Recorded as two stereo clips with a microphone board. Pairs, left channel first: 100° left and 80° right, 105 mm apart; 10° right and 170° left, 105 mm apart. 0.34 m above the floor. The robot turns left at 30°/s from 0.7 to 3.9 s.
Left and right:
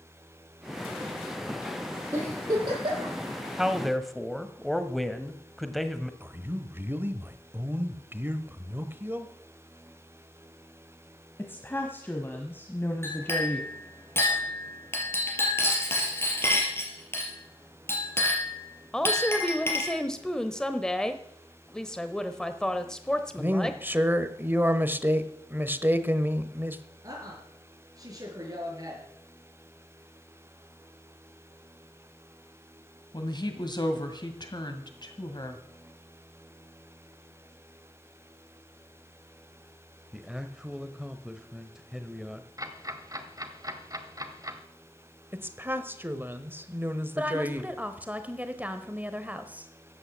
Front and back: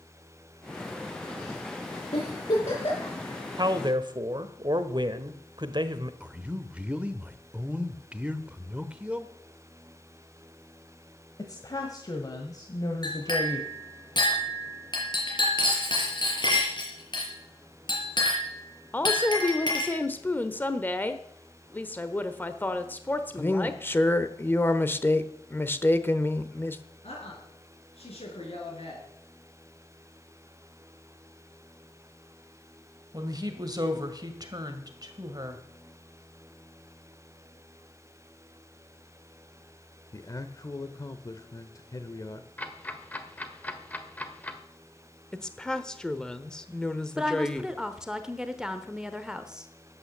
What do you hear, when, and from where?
2.1 s a giggle: 15° right, 5.5 m; by 3.1 s 45° right, 5.5 m
3.6 s a man speaking: 160° right, 1.2 m; by 6.1 s 170° right, 1.2 m
6.2 s a man speaking: 125° right, 1.1 m
11.4 s a woman speaking: 35° left, 1.6 m
13.0 s a clink: 35° left, 4.5 m
18.9 s a woman speaking: 30° left, 0.9 m
23.4 s a man speaking: 45° right, 0.9 m
27.0 s a woman speaking: 25° right, 6 m
33.1 s a woman speaking: 130° left, 1.9 m
40.1 s a man speaking: straight ahead, 0.9 m
42.6 s ticking: 75° right, 1.5 m
45.3 s a woman speaking: 80° right, 1.1 m
47.2 s a woman speaking: 120° right, 1.0 m